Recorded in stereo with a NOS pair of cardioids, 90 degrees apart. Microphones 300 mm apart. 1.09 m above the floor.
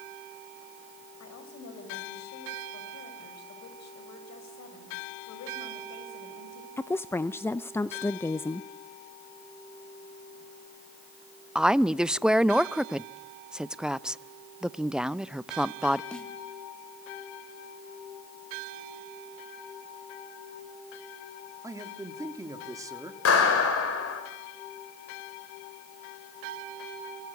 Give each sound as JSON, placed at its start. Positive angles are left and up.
{"t": 1.2, "sound": "a woman speaking", "azimuth_deg": 60, "distance_m": 6.0}
{"t": 6.8, "sound": "a woman speaking", "azimuth_deg": 10, "distance_m": 0.6}
{"t": 11.6, "sound": "a woman speaking", "azimuth_deg": 0, "distance_m": 0.6}
{"t": 16.1, "sound": "a snare drum", "azimuth_deg": 5, "distance_m": 1.9}
{"t": 21.6, "sound": "a man speaking", "azimuth_deg": -10, "distance_m": 2.0}
{"t": 23.2, "sound": "a clap", "azimuth_deg": 50, "distance_m": 4.5}